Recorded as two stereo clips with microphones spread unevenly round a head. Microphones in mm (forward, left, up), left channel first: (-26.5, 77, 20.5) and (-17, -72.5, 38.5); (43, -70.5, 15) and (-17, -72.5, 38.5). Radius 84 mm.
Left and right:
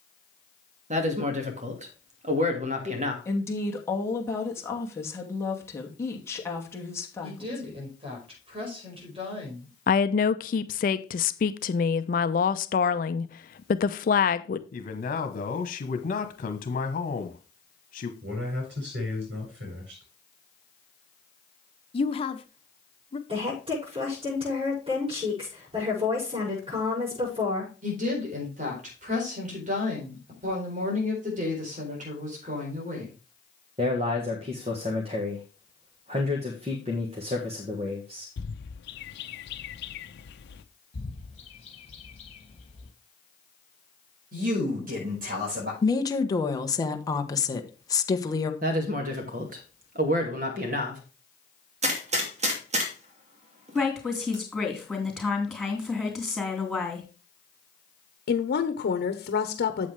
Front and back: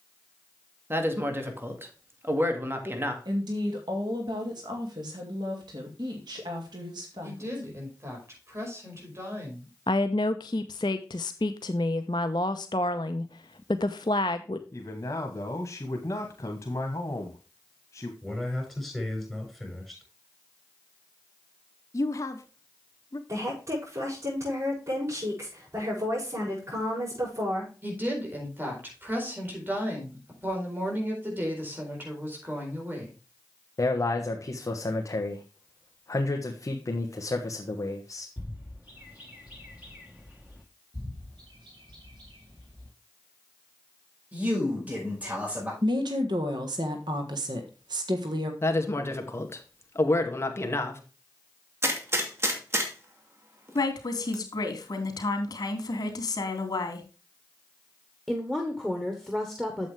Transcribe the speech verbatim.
That is more difficult. A word will not be enough. Indeed, all about its office had loved him, each after his faculty. He did, in fact, press him to dine. I had no keepsake to speak to me of my lost darling, but the flag would... Even now, though, she would not come to my home. She... What I have to say is not finished. You have... The hectic flushed into her thin cheeks, but her voice sounded calm as before. He did, in fact, press him to dine upon the morning of the day the senator was going away. There lies our peaceful cemetery, hundreds of feet beneath the surface of the waves. You didn't tell us about... Major Doyle sat opposite, stiffly... That is more difficult. A word will not be enough. Great was his grief when the time came for her to sail away. In one corner thrust up a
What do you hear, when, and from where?
0.9 s a woman speaking: 130° right, 2 m
3.2 s a woman speaking: 165° left, 2.5 m
7.2 s a woman speaking: 140° right, 5.5 m
9.9 s a woman speaking: 50° left, 0.7 m
14.7 s a man speaking: 50° left, 1.3 m
18.2 s a man speaking: 85° right, 6.5 m
21.9 s a woman speaking: 40° left, 1.0 m
23.3 s a woman speaking: 140° right, 7 m
27.8 s a woman speaking: 125° right, 4.5 m
33.8 s a man speaking: 30° right, 1.5 m
38.4 s a bird: 105° left, 0.9 m
40.9 s a bird: 140° left, 3 m
44.3 s a man speaking: 115° right, 5.5 m
45.8 s a woman speaking: 160° left, 1.4 m
48.6 s a woman speaking: 45° right, 2 m
51.8 s a gunshot: 130° right, 2.5 m
53.8 s a woman speaking: straight ahead, 2.5 m
58.3 s a woman speaking: 95° left, 1.1 m